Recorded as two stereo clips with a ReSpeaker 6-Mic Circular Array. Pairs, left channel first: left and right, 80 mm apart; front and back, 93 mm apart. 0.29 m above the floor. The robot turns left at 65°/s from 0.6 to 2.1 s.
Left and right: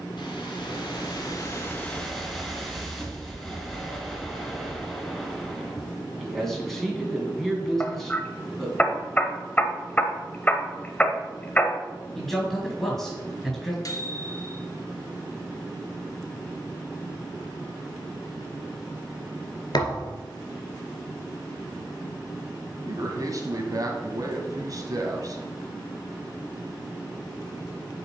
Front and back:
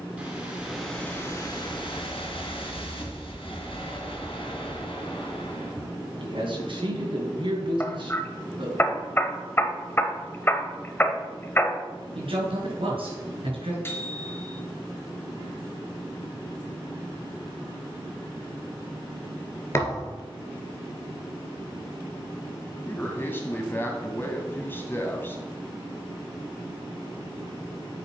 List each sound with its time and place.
0.2 s a whoosh: 105° left, 3.5 m; by 5.7 s 5° left, 3.5 m
6.2 s a man speaking: straight behind, 2.5 m
7.8 s hammering: 40° left, 1.0 m
12.2 s a man speaking: 175° left, 4 m
13.8 s a microwave: 60° left, 1.6 m
19.7 s a thud: 60° left, 2.5 m
22.9 s a man speaking: 60° right, 1.8 m